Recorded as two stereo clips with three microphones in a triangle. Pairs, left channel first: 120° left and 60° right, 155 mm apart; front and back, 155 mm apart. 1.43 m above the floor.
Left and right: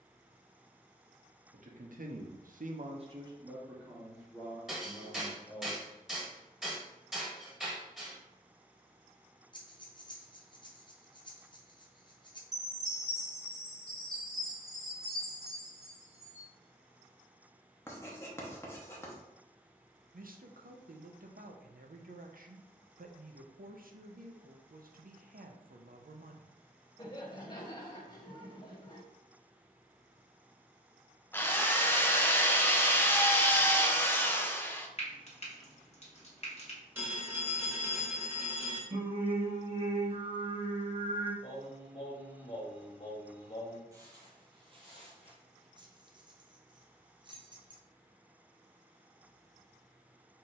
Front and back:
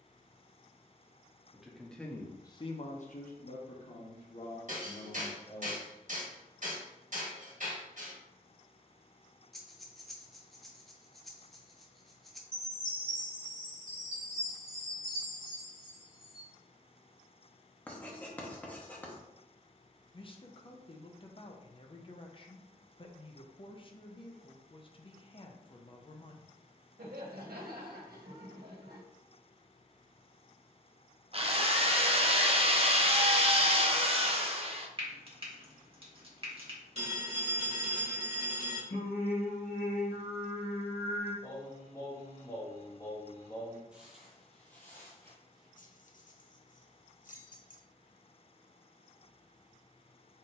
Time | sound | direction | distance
1.5 | a man speaking | 95° right | 1.0 m
4.7 | hammering | 150° right | 1.5 m
9.5 | breathing | 85° left | 0.7 m
12.5 | a chime | straight ahead | 2 m
17.9 | writing | 65° left | 0.8 m
20.1 | a man speaking | 50° right | 0.6 m
27.0 | laughter | straight behind | 1.4 m
31.3 | a drill | 170° right | 0.6 m
35.0 | frying | 140° left | 1.2 m
37.0 | a phone ringing | 135° right | 1.5 m
38.9 | singing | 10° right | 1.2 m
41.4 | singing | 65° left | 1.4 m
43.9 | footsteps | 105° right | 1.6 m
45.8 | keys jangling | 10° right | 0.6 m